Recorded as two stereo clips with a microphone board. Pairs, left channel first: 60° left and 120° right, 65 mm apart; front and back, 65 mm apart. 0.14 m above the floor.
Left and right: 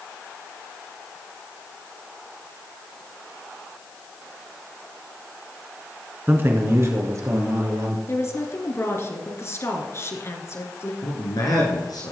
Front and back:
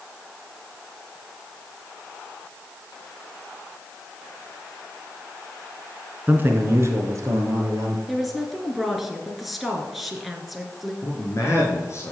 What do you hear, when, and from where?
6.3 s a man speaking: 145° right, 1.7 m; by 8.0 s 150° right, 4 m
8.1 s a woman speaking: 95° left, 2 m
11.0 s a man speaking: 50° left, 6 m